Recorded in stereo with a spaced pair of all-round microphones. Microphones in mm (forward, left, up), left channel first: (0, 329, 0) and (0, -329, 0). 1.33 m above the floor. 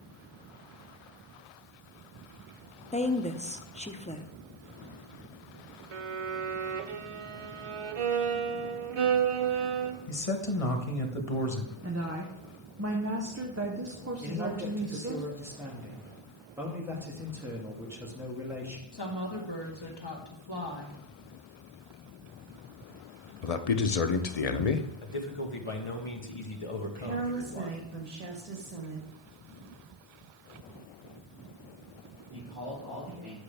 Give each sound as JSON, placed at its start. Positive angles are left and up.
{"t": 2.9, "sound": "a woman speaking", "side_deg": 10, "distance_m": 0.5}
{"t": 5.9, "sound": "a violin", "side_deg": -55, "distance_m": 0.6}
{"t": 10.1, "sound": "a man speaking", "side_deg": 60, "distance_m": 1.1}
{"t": 11.8, "sound": "a woman speaking", "side_deg": -25, "distance_m": 0.8}
{"t": 14.2, "sound": "a man speaking", "side_deg": -5, "distance_m": 1.7}
{"t": 18.9, "sound": "a woman speaking", "side_deg": 35, "distance_m": 1.7}
{"t": 23.4, "sound": "a man speaking", "side_deg": 65, "distance_m": 0.7}
{"t": 25.0, "sound": "a man speaking", "side_deg": 50, "distance_m": 1.1}
{"t": 26.8, "sound": "a woman speaking", "side_deg": -65, "distance_m": 1.3}
{"t": 32.3, "sound": "a man speaking", "side_deg": -35, "distance_m": 3.5}